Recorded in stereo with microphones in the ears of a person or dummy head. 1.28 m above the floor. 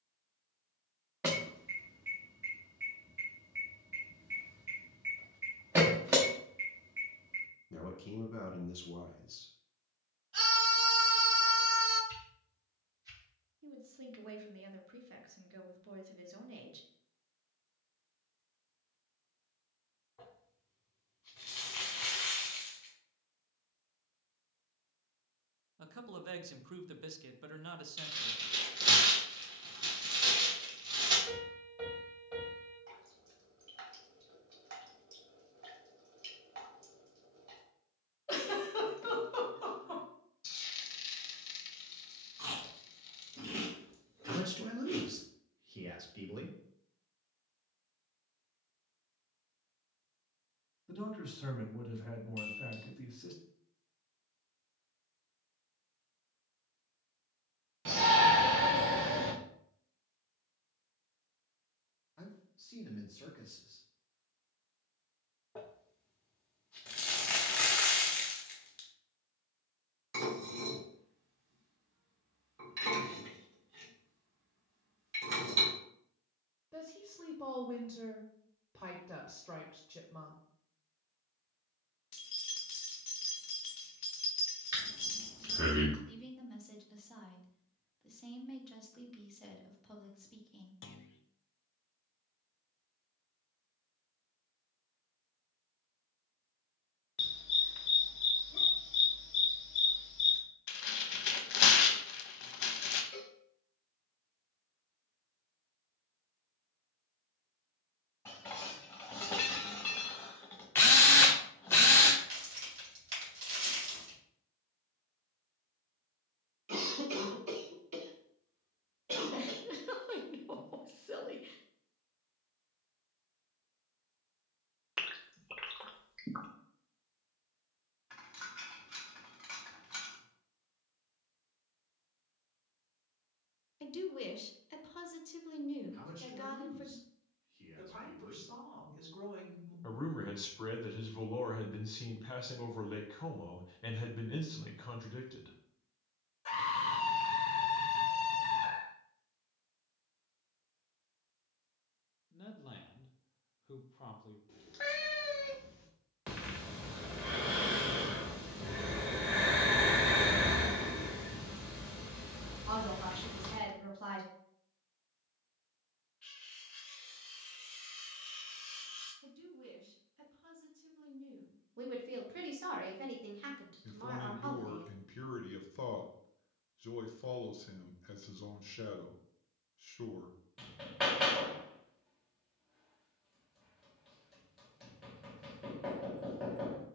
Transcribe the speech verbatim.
Now it came about in this wise. He would slink away from the other prefects and go with boys of his own age. A couple of eggs improve the biscuit, but are not essential. How much do I lose? He asked feebly. The doctor's sermon would have had more effect if the assistant I've seen him in circuses. Does he sleep all winter? Piped up Striped Chipmunk. Heading. Leaving the message aside, the same may justly be said of public speaking. I know, silly. I do wish I positively knew How much that do God I had for- The Piper's song is growing. A rumor had spread that his volor had been seen passing over Lake Como and had been instantly contradicted. Ned Land, who promptly Oglethorpe shook his head and replied, I do wish I positively knew. We would feel pretty sorry if anything happened to mar our holiday. If one endure in purity of thought, joy follows him as his own shadow. Sure.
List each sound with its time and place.
1.2 s an alarm: 15° right (ahead or behind), 0.6 m
7.7 s a man speaking: 70° left (ahead or behind), 0.9 m
10.3 s a scream: 30° right (ahead or behind), 2.5 m
12.1 s a whoosh: 15° right (ahead or behind), 1.4 m
13.6 s a woman speaking: 65° right (ahead or behind), 0.8 m
20.2 s crumpling: 15° left (ahead or behind), 1.1 m
25.8 s a man speaking: 75° right (ahead or behind), 0.6 m
28.0 s tearing paper: 25° right (ahead or behind), 1.1 m
31.3 s a piano: 10° right (ahead or behind), 1.9 m
32.9 s dripping: 60° right (ahead or behind), 1.6 m
38.3 s a giggle: 15° left (ahead or behind), 1.6 m
40.4 s frying: 50° left (ahead or behind), 0.9 m
42.4 s chewing: 15° right (ahead or behind), 1.2 m
44.2 s a man speaking: 20° right (ahead or behind), 1.2 m
50.9 s a man speaking: 5° right (ahead or behind), 1.8 m
52.4 s a chime: 30° left (ahead or behind), 0.8 m
57.9 s a shout: 60° right (ahead or behind), 1.2 m
62.2 s a man speaking: 10° left (ahead or behind), 1.0 m
65.5 s crumpling: 10° left (ahead or behind), 0.6 m
70.1 s dishes clattering: 70° right (ahead or behind), 2.5 m
76.7 s a woman speaking: 5° right (ahead or behind), 0.8 m
82.1 s keys jangling: 30° left (ahead or behind), 0.6 m
84.7 s breathing: 20° right (ahead or behind), 0.8 m
86.0 s a woman speaking: centre (ahead or behind), 1.2 m
90.8 s a clunk: 60° left (ahead or behind), 0.5 m
97.2 s a dog barking: 30° left (ahead or behind), 0.9 m
100.7 s tearing paper: 65° left (ahead or behind), 0.7 m
103.1 s a cowbell: 30° left (ahead or behind), 0.8 m
108.2 s dishes clattering: 15° left (ahead or behind), 0.9 m
110.8 s a drill: 15° left (ahead or behind), 0.7 m
112.2 s a crack: 50° right (ahead or behind), 2 m
116.7 s a cough: 40° right (ahead or behind), 2 m
119.3 s a giggle: 5° right (ahead or behind), 0.7 m
125.0 s a gasp: 10° right (ahead or behind), 0.6 m
128.1 s a dropped coin: 5° right (ahead or behind), 1.1 m
133.8 s a woman speaking: 40° left (ahead or behind), 1.0 m
135.9 s a man speaking: 50° right (ahead or behind), 2.5 m
137.8 s a woman speaking: 75° right (ahead or behind), 1.9 m
139.8 s a man speaking: 25° left (ahead or behind), 0.8 m
146.4 s a scream: 35° left (ahead or behind), 0.6 m
152.3 s a man speaking: 25° left (ahead or behind), 0.5 m
154.5 s a cat meowing: 25° left (ahead or behind), 0.6 m
156.3 s breathing: 10° right (ahead or behind), 1.3 m
162.7 s a woman speaking: 25° right (ahead or behind), 2.5 m
166.2 s cutlery clinking: 5° left (ahead or behind), 1.4 m
169.2 s a woman speaking: 85° right, 2.5 m
171.8 s a woman speaking: 55° right (ahead or behind), 0.7 m
173.8 s a man speaking: 75° left (ahead or behind), 0.6 m
180.6 s hammering: 5° right (ahead or behind), 0.9 m